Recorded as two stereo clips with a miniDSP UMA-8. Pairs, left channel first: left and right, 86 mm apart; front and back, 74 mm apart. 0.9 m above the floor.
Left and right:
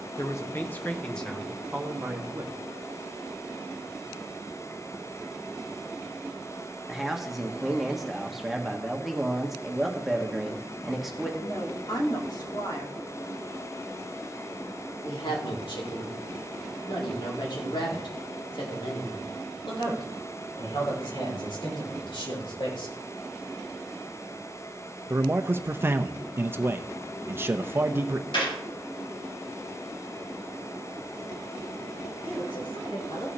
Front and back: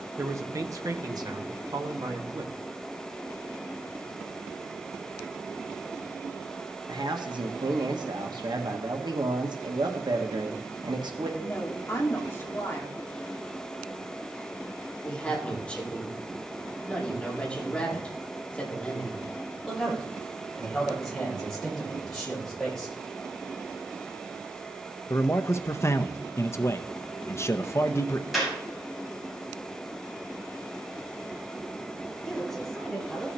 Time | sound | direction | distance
0.2 | a man speaking | 135° left | 1.1 m
6.9 | a man speaking | 175° right | 1.3 m
11.4 | a woman speaking | 55° left | 2.5 m
15.0 | a woman speaking | 75° left | 2 m
19.6 | a man speaking | 85° left | 5 m
25.1 | a man speaking | 40° right | 0.6 m
28.3 | a clap | 90° left | 5.5 m
32.2 | a woman speaking | 85° left | 3.5 m